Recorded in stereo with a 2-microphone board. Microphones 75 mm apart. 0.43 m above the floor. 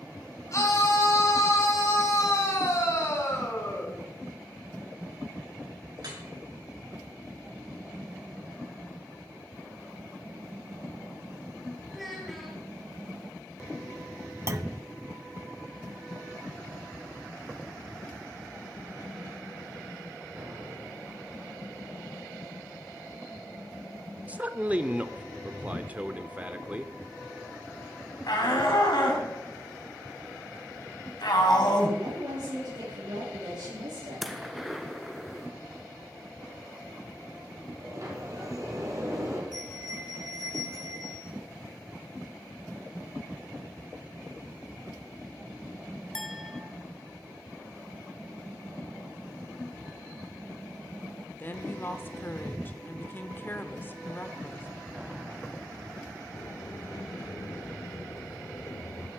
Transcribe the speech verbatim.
Certainly not, replied Toad emphatically. Ah! Ow! Everyone seemed to get forgotten that she missed it. Then he lost courage and became careless and reckless.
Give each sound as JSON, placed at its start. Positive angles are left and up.
{"t": 0.5, "sound": "a scream", "side_deg": 45, "distance_m": 4.0}
{"t": 6.0, "sound": "dripping", "side_deg": -65, "distance_m": 3.5}
{"t": 11.9, "sound": "a child speaking", "side_deg": 0, "distance_m": 2.0}
{"t": 14.5, "sound": "a clunk", "side_deg": -40, "distance_m": 0.5}
{"t": 20.3, "sound": "an explosion", "side_deg": -55, "distance_m": 6.5}
{"t": 24.3, "sound": "a man speaking", "side_deg": -20, "distance_m": 0.8}
{"t": 28.3, "sound": "a shout", "side_deg": 70, "distance_m": 3.5}
{"t": 32.0, "sound": "a woman speaking", "side_deg": -75, "distance_m": 7.0}
{"t": 34.2, "sound": "a gunshot", "side_deg": 0, "distance_m": 1.1}
{"t": 37.8, "sound": "a sliding door", "side_deg": -45, "distance_m": 4.0}
{"t": 39.5, "sound": "a bell", "side_deg": -60, "distance_m": 7.5}
{"t": 46.1, "sound": "a clink", "side_deg": 5, "distance_m": 2.0}
{"t": 51.4, "sound": "a woman speaking", "side_deg": 25, "distance_m": 0.8}
{"t": 55.0, "sound": "an explosion", "side_deg": -10, "distance_m": 1.0}
{"t": 56.3, "sound": "a sliding door", "side_deg": 45, "distance_m": 0.6}